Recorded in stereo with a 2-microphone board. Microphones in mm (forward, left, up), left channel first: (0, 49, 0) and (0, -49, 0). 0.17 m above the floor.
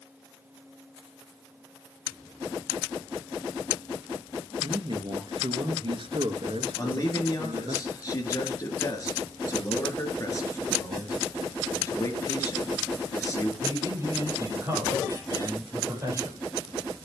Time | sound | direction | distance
4.6 | a man speaking | 65° right (ahead or behind) | 2 m
6.8 | a man speaking | 35° left (ahead or behind) | 3.5 m
13.6 | a man speaking | 30° right (ahead or behind) | 6.5 m